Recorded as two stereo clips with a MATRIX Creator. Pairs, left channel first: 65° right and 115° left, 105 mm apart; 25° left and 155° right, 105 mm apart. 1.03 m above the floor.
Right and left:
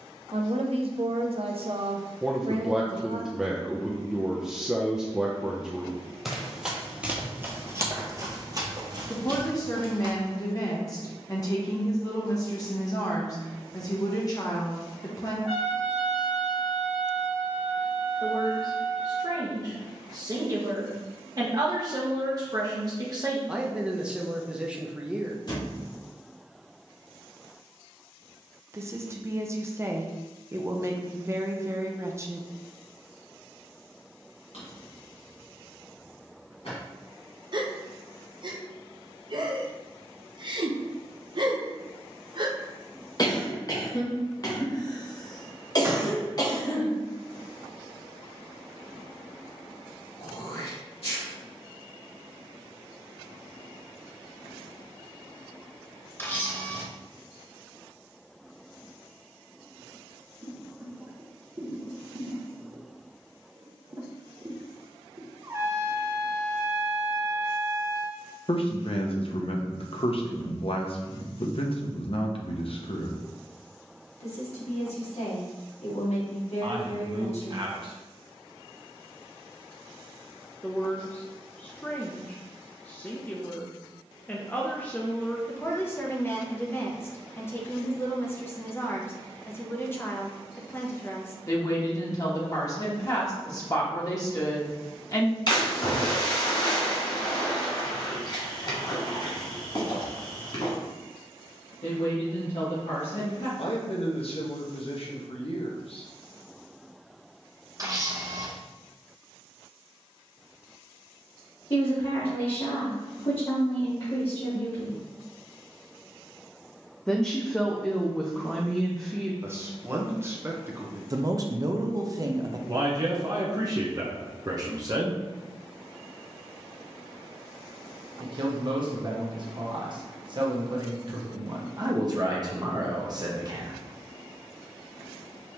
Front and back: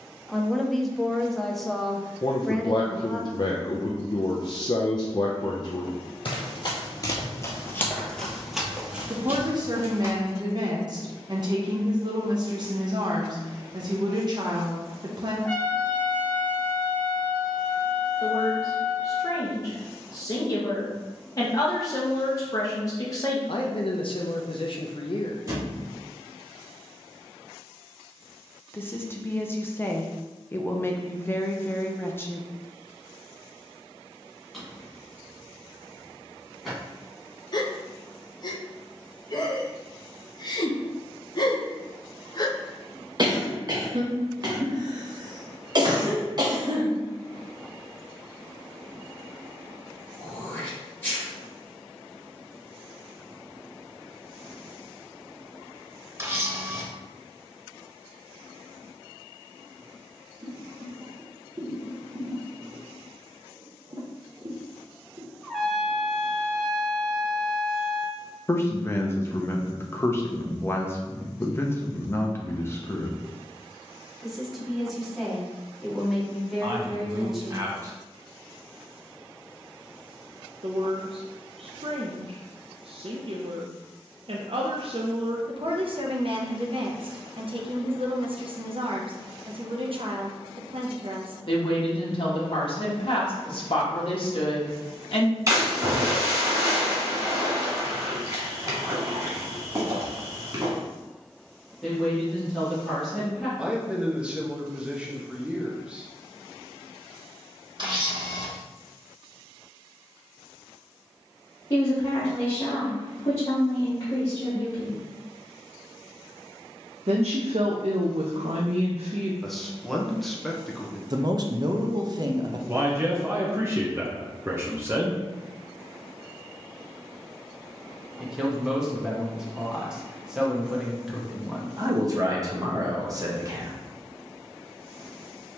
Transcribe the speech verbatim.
On one of these boards, I saw one of Brandon the Blackburn man opened the door to Sal's Blackburn's room. The portly serving man had advanced, and taking his little mistress in his arms, as he would a child, had planted the words strange, singular, and other similar expressions to excite. I've been in a similar position for years. This is to be as you say. It will make me very, very wretched. First advances were met with the cursing and blasphemy, but Vincent was not to be disturbed. This is to be as you say. It will make me very, I very moved wretched. out. The words strange, singular, and other similar. The portly serving man had advanced, and taking his little mistress in his arms, as he would a child, had planted her on. They waited until the cars had passed the spot where they stood, and They waited until the cars had passed. I've been in a similar position for years. He was apparently shy, which only increased her beauty. Then she fell ill with Crimean fever. A splendid spectacle. The most notable thing about... Why, Jeff, I appreciate that, Gresham said. He killed most of them with his paws, seldom putting truth in one. I will try tomorrow, said the cat.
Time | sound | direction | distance
0.3 | a woman speaking | 110° left | 0.7 m
2.2 | a man speaking | 30° left | 0.5 m
6.2 | running footsteps | 25° left | 1.5 m
9.1 | a woman speaking | 115° right | 0.8 m
15.4 | a trumpet | 95° left | 1.5 m
18.2 | a woman speaking | 70° left | 0.9 m
23.5 | a man speaking | 35° left | 0.6 m
25.5 | a thud | 105° right | 1.8 m
28.7 | a woman speaking | 70° left | 0.6 m
34.5 | a drawer | 70° right | 2 m
37.5 | a gasp | 70° left | 0.6 m
43.2 | a cough | 115° right | 1.3 m
45.8 | a thud | 170° left | 1.6 m
50.2 | throat clearing | 50° right | 2.5 m
56.2 | a camera shutter | 115° right | 0.8 m
60.4 | boiling | 170° left | 1.1 m
65.4 | a trumpet | 105° left | 0.7 m
68.5 | a man speaking | 45° right | 0.8 m
74.2 | a woman speaking | 70° right | 1.6 m
76.6 | a man speaking | 150° left | 1.1 m
80.6 | a woman speaking | 140° right | 0.5 m
85.5 | a woman speaking | 135° right | 0.8 m
91.5 | a woman speaking | 10° right | 1.2 m
95.5 | a splash | 105° right | 1.7 m
101.8 | a woman speaking | 65° right | 1.4 m
103.6 | a man speaking | 80° right | 1.1 m
107.8 | a camera shutter | 165° left | 1.1 m
111.7 | a woman speaking | 40° right | 1.5 m
117.1 | a woman speaking | 150° right | 0.5 m
119.4 | a man speaking | 105° left | 0.8 m
121.1 | a man speaking | 160° left | 0.6 m
122.7 | a man speaking | 145° left | 0.7 m
128.2 | a man speaking | 120° left | 1.1 m
131.8 | a man speaking | 155° left | 1.1 m